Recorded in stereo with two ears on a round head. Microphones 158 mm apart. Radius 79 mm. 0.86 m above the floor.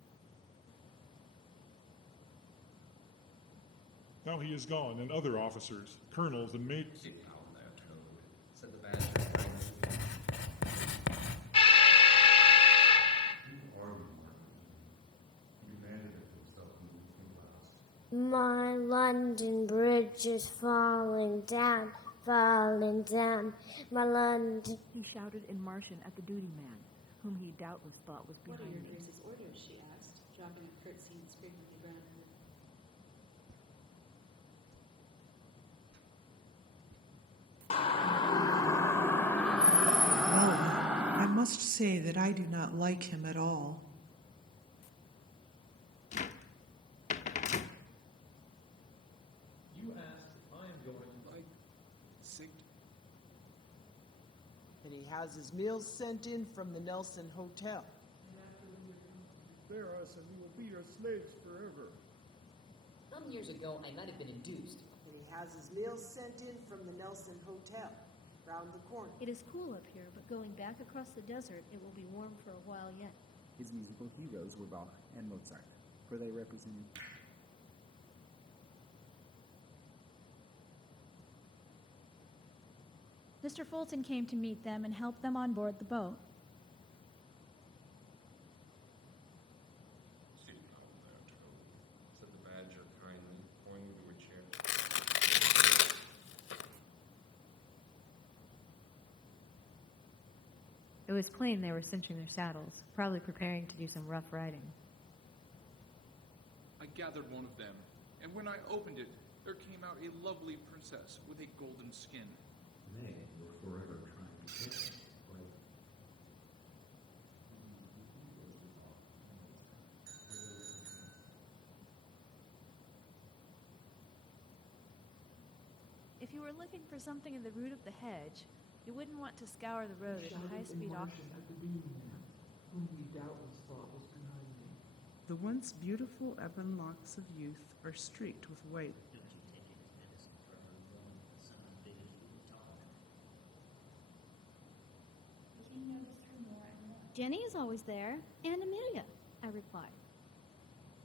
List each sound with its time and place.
4.2 s a man speaking: 40° left (ahead or behind), 0.8 m
7.0 s a man speaking: 70° left (ahead or behind), 6 m
8.9 s writing: 75° left (ahead or behind), 2 m
11.5 s an alarm: 35° left (ahead or behind), 1.8 m
13.4 s a man speaking: 60° right (ahead or behind), 5 m
18.1 s singing: 25° left (ahead or behind), 0.8 m
24.9 s a woman speaking: 10° right (ahead or behind), 0.6 m
28.5 s a woman speaking: 30° right (ahead or behind), 2.5 m
32.4 s a whoosh: 65° right (ahead or behind), 1.1 m
37.7 s a siren: 35° left (ahead or behind), 3 m; by 41.3 s 10° right (ahead or behind), 4.5 m
40.3 s a woman speaking: 50° right (ahead or behind), 1.3 m
46.1 s a cupboard door: 45° left (ahead or behind), 1.0 m
49.7 s a man speaking: 35° left (ahead or behind), 4 m
51.2 s a man speaking: 70° right (ahead or behind), 1.3 m
54.8 s a woman speaking: 25° left (ahead or behind), 1.1 m
58.2 s a woman speaking: 25° right (ahead or behind), 9.5 m
59.7 s a man speaking: 55° right (ahead or behind), 1.3 m
63.1 s a man speaking: 25° left (ahead or behind), 3 m
65.0 s a woman speaking: 20° right (ahead or behind), 3 m
69.2 s a woman speaking: 45° left (ahead or behind), 1.1 m
73.6 s a man speaking: 15° right (ahead or behind), 1.3 m
77.0 s hammering: 75° right (ahead or behind), 7 m
83.4 s a woman speaking: centre (ahead or behind), 0.5 m
90.4 s a man speaking: 75° right (ahead or behind), 4 m
94.5 s tearing paper: 75° left (ahead or behind), 1.3 m
101.1 s a woman speaking: 10° left (ahead or behind), 0.5 m
106.8 s a man speaking: 65° right (ahead or behind), 1.5 m
112.9 s a man speaking: 15° left (ahead or behind), 9 m
114.5 s a squeak: 60° right (ahead or behind), 2.5 m
117.5 s a man speaking: 50° right (ahead or behind), 5.5 m
120.1 s a bicycle bell: 80° right, 9 m
126.2 s a woman speaking: 5° left (ahead or behind), 0.8 m
130.1 s a woman speaking: 25° left (ahead or behind), 3.5 m
135.3 s a woman speaking: 65° left (ahead or behind), 0.7 m
139.1 s a man speaking: 50° left (ahead or behind), 8.5 m
145.6 s a woman speaking: 45° right (ahead or behind), 7 m
147.2 s a woman speaking: 35° left (ahead or behind), 0.6 m